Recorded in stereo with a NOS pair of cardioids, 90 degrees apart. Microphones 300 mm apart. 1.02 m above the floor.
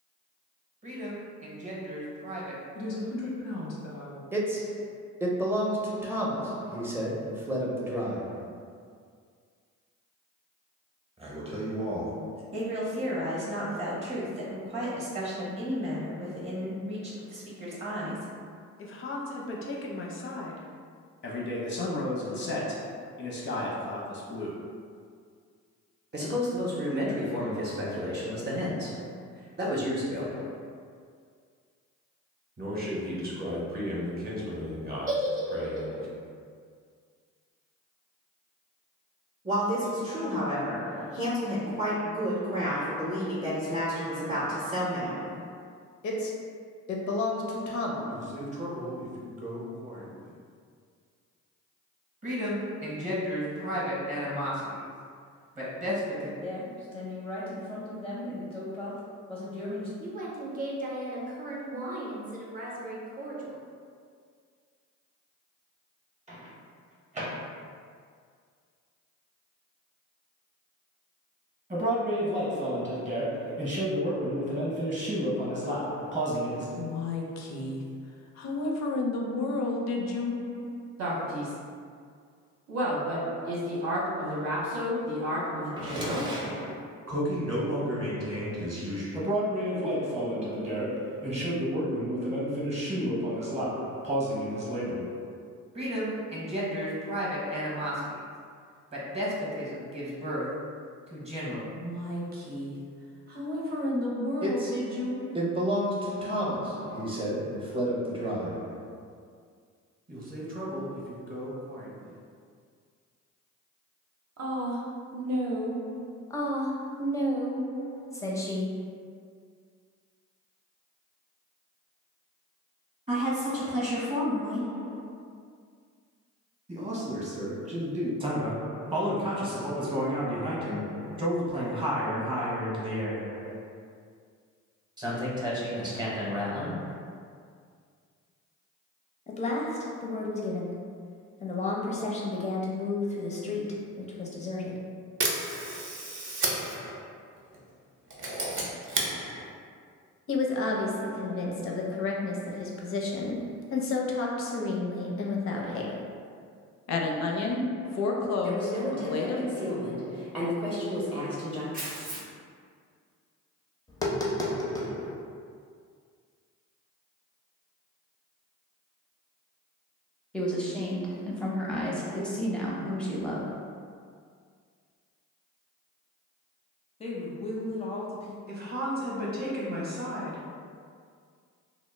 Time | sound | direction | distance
0.8 | a man speaking | 25° right | 0.8 m
2.8 | a woman speaking | 70° left | 0.7 m
4.3 | a man speaking | 10° right | 0.5 m
11.2 | a man speaking | 20° right | 0.7 m
12.5 | a woman speaking | 20° right | 0.8 m
18.8 | a woman speaking | 45° left | 0.6 m
21.2 | a man speaking | 40° left | 0.6 m
26.1 | a man speaking | 35° right | 0.6 m
32.6 | a man speaking | 30° right | 0.8 m
35.1 | a giggle | 25° right | 0.8 m
39.5 | a woman speaking | 20° right | 0.6 m
46.0 | a man speaking | 70° left | 0.6 m
48.1 | a man speaking | 25° right | 0.6 m
52.2 | a man speaking | 25° right | 0.9 m
56.4 | a woman speaking | 5° left | 0.6 m
60.0 | a woman speaking | 30° right | 0.6 m
66.3 | a microwave | 25° right | 0.8 m
71.7 | a man speaking | 25° right | 0.9 m
76.8 | a woman speaking | 60° left | 0.5 m
81.0 | a man speaking | 60° right | 0.7 m
85.8 | a drawer | 15° right | 0.6 m
87.1 | a man speaking | 30° right | 0.8 m
89.1 | a man speaking | 20° right | 0.8 m
95.8 | a man speaking | 20° right | 0.8 m
101.8 | a woman speaking | 30° right | 0.7 m
104.4 | a man speaking | 15° right | 0.7 m
110.1 | a man speaking | 30° right | 0.8 m
114.4 | a woman speaking | 55° right | 0.7 m
116.3 | a woman speaking | 10° left | 0.5 m
123.1 | a woman speaking | 25° right | 0.9 m
126.7 | a man speaking | 20° right | 0.9 m
128.2 | a man speaking | 15° right | 0.9 m
135.0 | a man speaking | 15° right | 0.7 m
139.3 | a woman speaking | 25° left | 0.5 m
145.2 | a camera shutter | 40° right | 0.7 m
150.3 | a woman speaking | 45° left | 0.5 m
156.9 | a woman speaking | 60° left | 0.5 m
158.4 | a woman speaking | 5° right | 0.5 m
161.7 | tearing paper | 30° right | 0.5 m
163.9 | tapping | 10° left | 0.5 m
170.3 | a woman speaking | 5° left | 0.6 m
177.0 | a woman speaking | 20° left | 0.6 m
178.5 | a woman speaking | 30° right | 0.8 m